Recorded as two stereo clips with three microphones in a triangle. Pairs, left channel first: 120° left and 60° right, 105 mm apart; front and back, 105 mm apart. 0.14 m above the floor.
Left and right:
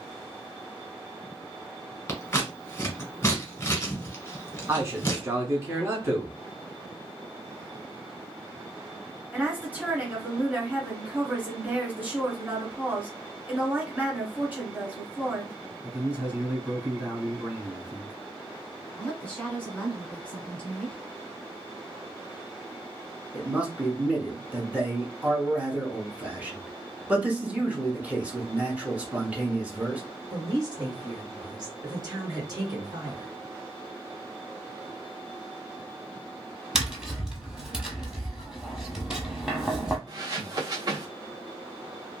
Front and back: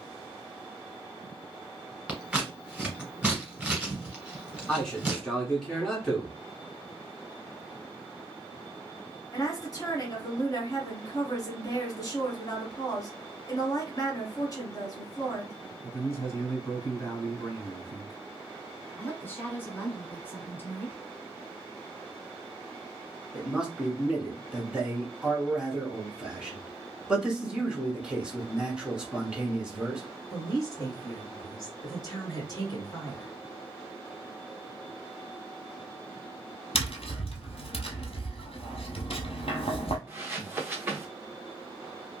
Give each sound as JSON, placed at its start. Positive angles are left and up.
{"t": 2.1, "sound": "scissors", "azimuth_deg": 120, "distance_m": 1.4}
{"t": 4.7, "sound": "a man speaking", "azimuth_deg": -80, "distance_m": 1.2}
{"t": 9.3, "sound": "a woman speaking", "azimuth_deg": 5, "distance_m": 1.4}
{"t": 15.8, "sound": "a man speaking", "azimuth_deg": -5, "distance_m": 1.3}
{"t": 19.0, "sound": "a woman speaking", "azimuth_deg": 50, "distance_m": 1.2}
{"t": 23.3, "sound": "a man speaking", "azimuth_deg": -110, "distance_m": 1.0}
{"t": 30.3, "sound": "a woman speaking", "azimuth_deg": -30, "distance_m": 2.0}
{"t": 36.8, "sound": "tapping", "azimuth_deg": 25, "distance_m": 0.8}
{"t": 40.1, "sound": "footsteps", "azimuth_deg": -110, "distance_m": 0.9}